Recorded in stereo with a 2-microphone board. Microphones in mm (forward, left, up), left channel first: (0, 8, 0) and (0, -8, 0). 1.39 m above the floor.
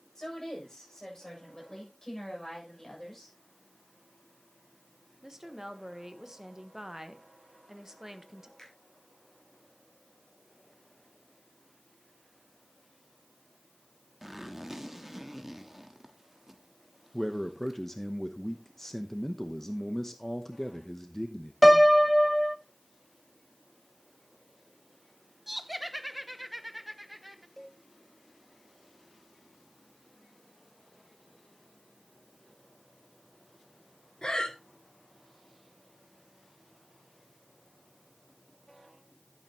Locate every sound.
0.1 s a woman speaking: 45° left (ahead or behind), 8 m; by 3.3 s 30° left (ahead or behind), 7 m
5.2 s a woman speaking: 30° right (ahead or behind), 1.2 m
8.6 s a finger snap: 40° left (ahead or behind), 6 m
14.2 s a zipper: 20° right (ahead or behind), 1.2 m
17.1 s a man speaking: 25° left (ahead or behind), 0.9 m
21.6 s a piano: 5° left (ahead or behind), 0.5 m
25.5 s laughter: 15° right (ahead or behind), 0.8 m
27.6 s a cowbell: 25° left (ahead or behind), 1.4 m
34.2 s breathing: 65° left (ahead or behind), 1.1 m